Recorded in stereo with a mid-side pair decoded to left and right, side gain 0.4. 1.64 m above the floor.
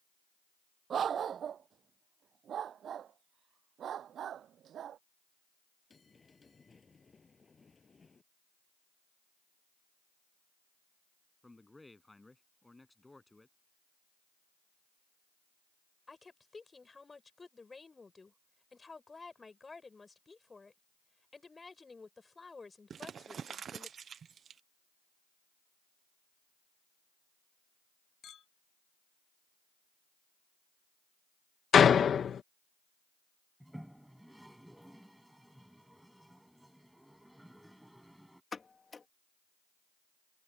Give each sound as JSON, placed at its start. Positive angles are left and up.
{"t": 0.9, "sound": "a dog barking", "azimuth_deg": -60}
{"t": 5.9, "sound": "a bell", "azimuth_deg": 30}
{"t": 11.4, "sound": "a man speaking", "azimuth_deg": 15}
{"t": 16.1, "sound": "a woman speaking", "azimuth_deg": 25}
{"t": 22.9, "sound": "crumpling", "azimuth_deg": -55}
{"t": 28.2, "sound": "a clink", "azimuth_deg": 65}
{"t": 31.7, "sound": "a door slam", "azimuth_deg": 55}
{"t": 33.6, "sound": "a toilet flushing", "azimuth_deg": -5}
{"t": 38.5, "sound": "a pop", "azimuth_deg": 35}